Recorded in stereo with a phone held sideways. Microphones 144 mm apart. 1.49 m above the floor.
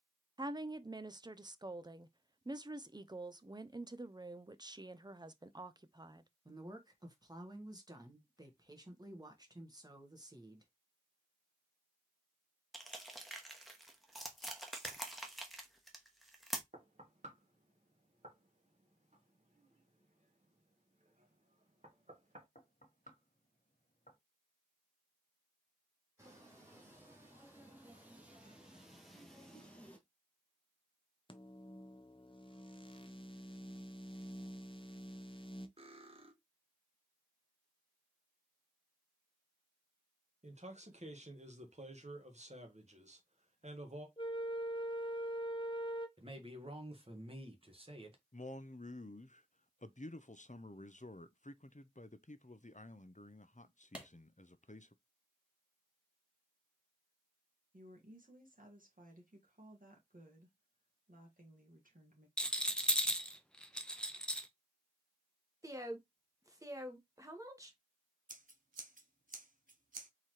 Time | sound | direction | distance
0.4 | a woman speaking | 30° right (ahead or behind) | 0.5 m
6.5 | a woman speaking | 30° right (ahead or behind) | 1.3 m
12.7 | crushing | centre (ahead or behind) | 1.1 m
16.7 | knocking | 60° right (ahead or behind) | 1.6 m
22.6 | knocking | 80° left | 1.5 m
26.2 | footsteps | 20° right (ahead or behind) | 2.5 m
31.3 | a microwave | 40° left (ahead or behind) | 0.6 m
35.8 | cutlery clinking | 45° right (ahead or behind) | 1.1 m
40.4 | a man speaking | 55° right (ahead or behind) | 1.5 m
44.2 | a flute | 40° left (ahead or behind) | 0.7 m
46.2 | a man speaking | 45° right (ahead or behind) | 1.4 m
48.3 | a man speaking | 60° left (ahead or behind) | 0.5 m
54.0 | a clap | 10° right (ahead or behind) | 1.2 m
57.7 | a woman speaking | 80° right | 1.8 m
62.4 | a rattle | 5° left (ahead or behind) | 0.6 m
65.6 | a woman speaking | 25° right (ahead or behind) | 1.3 m
68.3 | scissors | 75° right (ahead or behind) | 0.7 m